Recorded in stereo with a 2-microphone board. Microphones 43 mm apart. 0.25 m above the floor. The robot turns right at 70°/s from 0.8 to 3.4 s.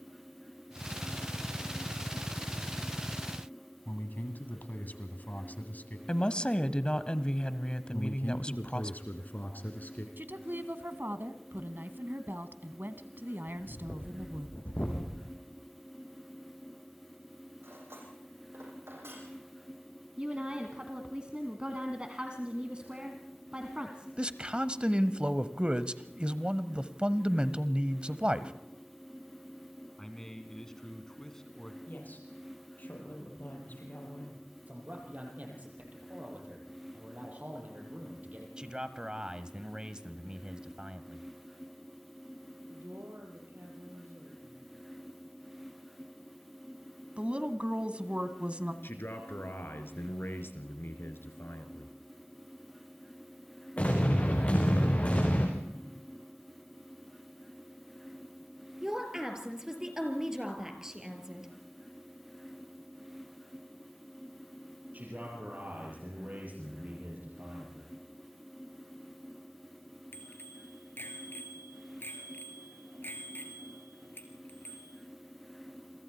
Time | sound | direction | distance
3.9 | a man speaking | 45° left (ahead or behind) | 2.5 m
6.1 | a woman speaking | 25° left (ahead or behind) | 1.2 m
7.9 | a man speaking | 45° left (ahead or behind) | 2 m
10.2 | a woman speaking | 55° right (ahead or behind) | 1.7 m
13.5 | breathing | 35° left (ahead or behind) | 5.5 m
17.6 | cutlery clinking | 75° right (ahead or behind) | 7.5 m
20.2 | a woman speaking | 25° right (ahead or behind) | 1.9 m
24.2 | a man speaking | 25° right (ahead or behind) | 1.0 m
30.0 | a man speaking | 15° left (ahead or behind) | 3 m
31.9 | a woman speaking | 45° left (ahead or behind) | 9 m
34.7 | a man speaking | 40° right (ahead or behind) | 7 m
38.6 | a man speaking | 20° right (ahead or behind) | 1.5 m
42.7 | a woman speaking | 80° right | 7.5 m
47.2 | a woman speaking | 30° right (ahead or behind) | 1.7 m
48.8 | a man speaking | 60° left (ahead or behind) | 3 m
53.8 | an explosion | 35° left (ahead or behind) | 5.5 m
58.8 | a woman speaking | 15° right (ahead or behind) | 4 m
64.9 | a man speaking | 40° right (ahead or behind) | 6 m
70.1 | a bicycle bell | 55° left (ahead or behind) | 3 m